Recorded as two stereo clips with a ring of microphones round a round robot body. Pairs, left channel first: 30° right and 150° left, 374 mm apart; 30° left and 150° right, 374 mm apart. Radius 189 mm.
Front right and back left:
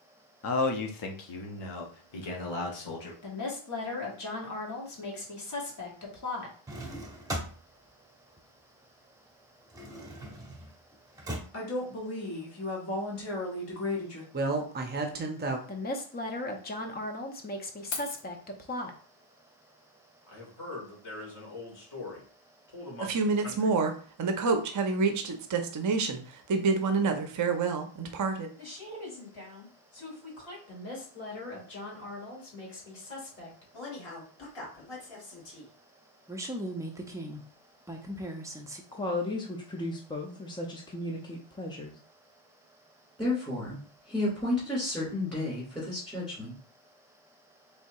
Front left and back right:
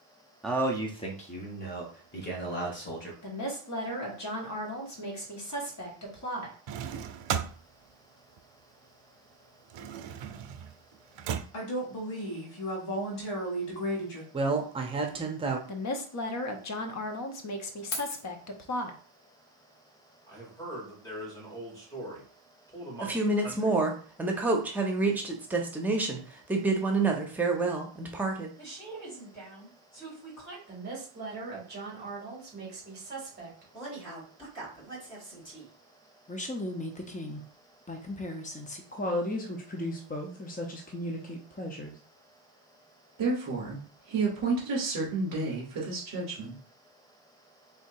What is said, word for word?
Oh, you think you know, began the loud soldier. The missed letter of John Arnold's makes me suspect a plot. I don't believe you have voluntarily degraded your... Well, I have ten thousand... The missed letter of John Arnold's makes me suspect a plot. I have heard that there is an old story. A few minutes more, and the coach, having reached its destination, they bid one another farewell and parted. The shade isn't down, so if we climb... The missed letter of John Arnold's makes me suspect. Well, anyhow, buck up and let's have some tea. Richelieu made the king. By comparison, qualities which produce both are such as communicate pleasures. Therefore, he appointed a certain day for this judgment.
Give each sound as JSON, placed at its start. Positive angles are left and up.
{"t": 0.4, "sound": "a man speaking", "azimuth_deg": -60, "distance_m": 0.7}
{"t": 3.2, "sound": "a woman speaking", "azimuth_deg": -5, "distance_m": 1.6}
{"t": 6.7, "sound": "a drawer", "azimuth_deg": -130, "distance_m": 0.6}
{"t": 11.5, "sound": "a woman speaking", "azimuth_deg": 20, "distance_m": 1.4}
{"t": 14.3, "sound": "a woman speaking", "azimuth_deg": 155, "distance_m": 0.7}
{"t": 15.7, "sound": "a woman speaking", "azimuth_deg": 25, "distance_m": 0.7}
{"t": 17.9, "sound": "keys jangling", "azimuth_deg": 10, "distance_m": 0.9}
{"t": 20.3, "sound": "a man speaking", "azimuth_deg": -50, "distance_m": 2.5}
{"t": 23.0, "sound": "a woman speaking", "azimuth_deg": 125, "distance_m": 0.7}
{"t": 28.6, "sound": "a woman speaking", "azimuth_deg": -35, "distance_m": 3.0}
{"t": 30.7, "sound": "a woman speaking", "azimuth_deg": -85, "distance_m": 2.5}
{"t": 33.7, "sound": "a woman speaking", "azimuth_deg": -45, "distance_m": 3.5}
{"t": 36.3, "sound": "a woman speaking", "azimuth_deg": 75, "distance_m": 0.6}
{"t": 38.9, "sound": "a woman speaking", "azimuth_deg": 25, "distance_m": 0.5}
{"t": 43.2, "sound": "a woman speaking", "azimuth_deg": -105, "distance_m": 2.5}